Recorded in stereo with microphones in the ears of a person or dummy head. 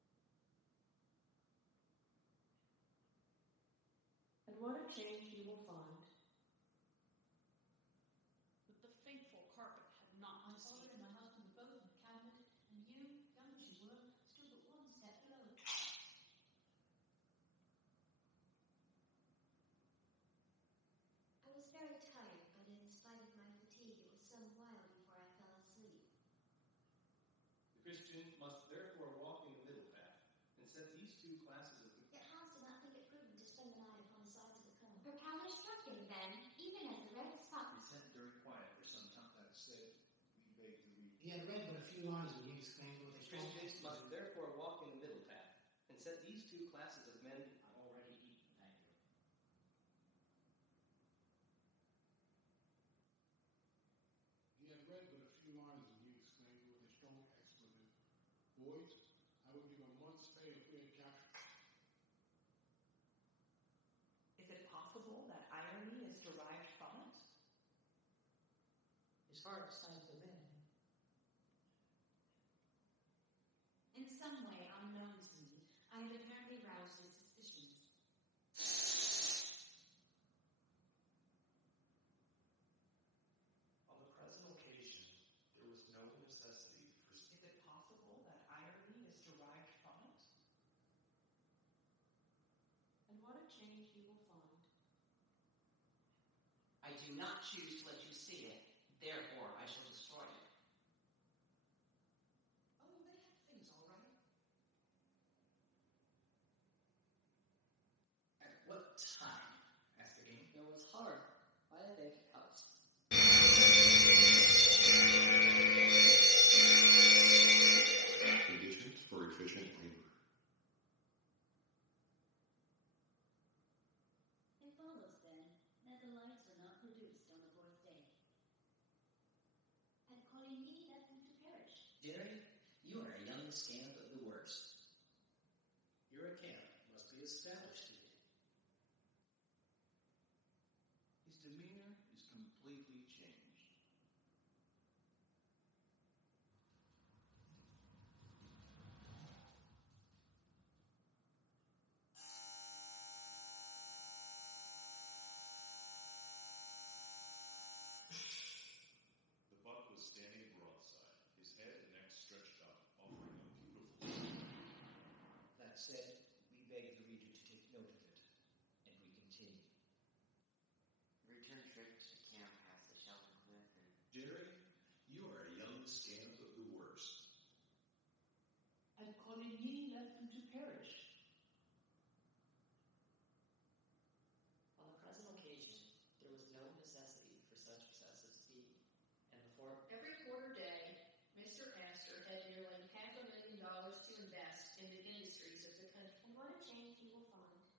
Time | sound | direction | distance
4.5 | a woman speaking | 5° right (ahead or behind) | 0.7 m
8.7 | a woman speaking | 35° right (ahead or behind) | 0.5 m
10.4 | a woman speaking | 15° right (ahead or behind) | 1.8 m
15.6 | chewing | 70° left (ahead or behind) | 0.5 m
21.4 | a woman speaking | centre (ahead or behind) | 1.3 m
27.8 | a man speaking | 30° right (ahead or behind) | 1.3 m
32.1 | a woman speaking | 55° right (ahead or behind) | 1.5 m
35.0 | a woman speaking | 5° right (ahead or behind) | 1.2 m
37.7 | a man speaking | 45° right (ahead or behind) | 0.9 m
39.3 | a man speaking | 20° left (ahead or behind) | 0.6 m
41.2 | a man speaking | 50° right (ahead or behind) | 1.0 m
43.2 | a man speaking | 5° right (ahead or behind) | 0.8 m
47.6 | a man speaking | 65° right (ahead or behind) | 1.5 m
54.6 | a man speaking | 75° right (ahead or behind) | 0.7 m
61.3 | tapping | 70° right (ahead or behind) | 1.8 m
64.4 | a woman speaking | 15° right (ahead or behind) | 0.8 m
69.3 | a man speaking | 5° right (ahead or behind) | 0.6 m
73.9 | a woman speaking | 65° right (ahead or behind) | 1.8 m
78.5 | a hiss | 65° right (ahead or behind) | 1.6 m
83.9 | a man speaking | 75° right (ahead or behind) | 1.9 m
87.3 | a woman speaking | 20° left (ahead or behind) | 1.2 m
93.1 | a woman speaking | centre (ahead or behind) | 1.1 m
96.8 | a woman speaking | 25° right (ahead or behind) | 1.7 m
102.8 | a man speaking | 25° right (ahead or behind) | 1.7 m
108.4 | a man speaking | 45° right (ahead or behind) | 1.3 m
110.5 | a man speaking | 20° right (ahead or behind) | 0.6 m
113.1 | an alarm | 55° left (ahead or behind) | 1.0 m
118.5 | a man speaking | 45° right (ahead or behind) | 0.5 m
124.6 | a woman speaking | 30° right (ahead or behind) | 0.5 m
130.1 | a woman speaking | 20° right (ahead or behind) | 1.6 m
132.0 | a man speaking | 45° right (ahead or behind) | 0.9 m
136.1 | a man speaking | 70° left (ahead or behind) | 0.8 m
141.2 | a man speaking | centre (ahead or behind) | 1.4 m
146.5 | a rattle | 25° right (ahead or behind) | 1.7 m
152.1 | a buzzer | 35° left (ahead or behind) | 0.9 m
158.1 | breathing | 65° left (ahead or behind) | 0.7 m
159.5 | a man speaking | 35° right (ahead or behind) | 0.8 m
163.1 | a gunshot | 10° right (ahead or behind) | 1.3 m
165.6 | a man speaking | 45° right (ahead or behind) | 0.7 m
171.2 | a man speaking | 20° right (ahead or behind) | 0.7 m
174.1 | a man speaking | 55° right (ahead or behind) | 0.9 m
179.0 | a woman speaking | 35° right (ahead or behind) | 1.0 m
184.8 | a man speaking | 40° right (ahead or behind) | 1.0 m
189.9 | a woman speaking | 70° right (ahead or behind) | 1.8 m
196.2 | a woman speaking | 75° right (ahead or behind) | 1.9 m